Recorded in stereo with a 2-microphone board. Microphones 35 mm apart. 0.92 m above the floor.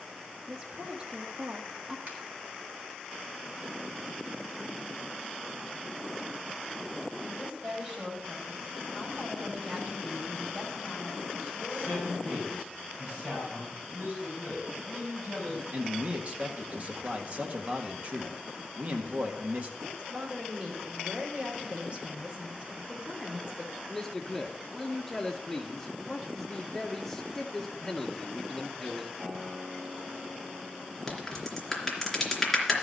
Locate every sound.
0.5 s a woman speaking: 50° right (ahead or behind), 1.3 m
2.1 s a finger snap: 55° right (ahead or behind), 4 m
7.2 s a woman speaking: 25° right (ahead or behind), 4.5 m
11.7 s a man speaking: 40° right (ahead or behind), 5 m
13.8 s a man speaking: 60° right (ahead or behind), 4 m
15.7 s a man speaking: 45° right (ahead or behind), 1.7 m
19.8 s a woman speaking: 35° right (ahead or behind), 3 m
23.7 s a man speaking: 5° left (ahead or behind), 0.8 m
29.2 s a guitar: 20° right (ahead or behind), 4 m
31.1 s a crack: centre (ahead or behind), 3 m